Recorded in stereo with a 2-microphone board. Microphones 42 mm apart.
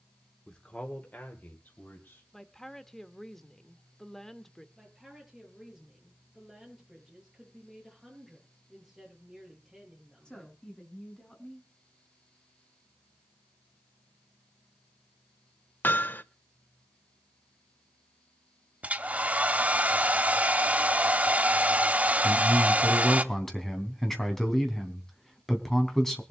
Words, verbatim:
with cobbled agates words. By parity of reasoning, the land bridge by parity of reasoning, the land bridges could be made a hundred instead of merely ten in number. So even you doubt me? And he put a rope onto him and tried to lead him, but Pont would solve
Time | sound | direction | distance
0.5 | a man speaking | 20° left (ahead or behind) | 1.4 m
2.3 | a woman speaking | 10° left (ahead or behind) | 1.1 m
4.8 | a woman speaking | 5° right (ahead or behind) | 8.5 m
10.2 | a woman speaking | 20° left (ahead or behind) | 5 m
15.8 | hammering | 55° left (ahead or behind) | 0.7 m
18.8 | a hair dryer | 35° right (ahead or behind) | 1.0 m
22.2 | a man speaking | 5° left (ahead or behind) | 3 m